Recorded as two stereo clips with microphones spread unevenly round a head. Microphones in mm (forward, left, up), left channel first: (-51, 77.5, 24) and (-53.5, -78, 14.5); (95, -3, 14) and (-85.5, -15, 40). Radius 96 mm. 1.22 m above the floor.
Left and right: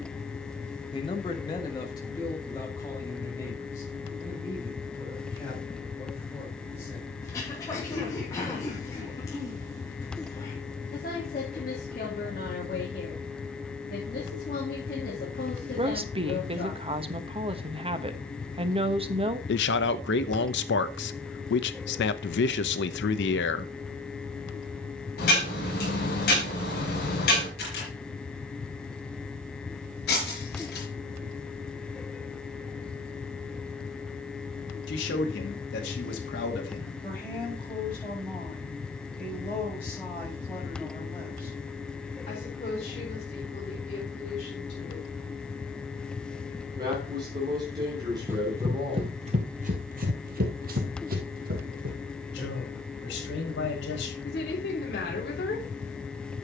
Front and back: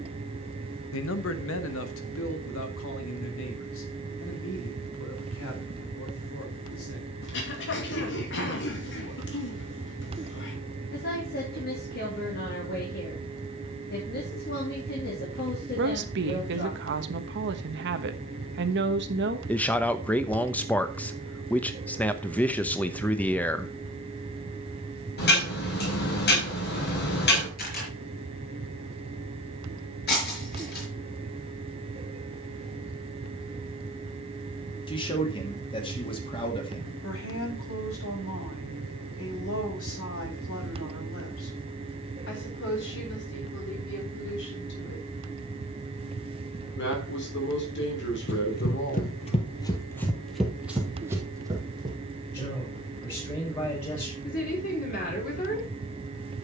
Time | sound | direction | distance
0.9 | a man speaking | 20° left | 0.9 m
7.2 | throat clearing | 15° left | 2.5 m
10.9 | a woman speaking | 40° left | 3 m
15.8 | a woman speaking | 145° right | 1.3 m
19.5 | a man speaking | 85° left | 0.8 m
25.2 | ticking | 40° left | 4.5 m
27.6 | a camera shutter | 50° left | 4.5 m
30.1 | breaking glass | 45° left | 5 m
34.9 | a man speaking | 70° left | 2.5 m
37.0 | a woman speaking | 5° left | 6.5 m
42.3 | a woman speaking | 30° left | 5 m
46.8 | a man speaking | 20° right | 3 m
48.3 | running footsteps | 10° right | 1.8 m
52.3 | a man speaking | 70° left | 4.5 m
54.2 | a woman speaking | 50° left | 3.5 m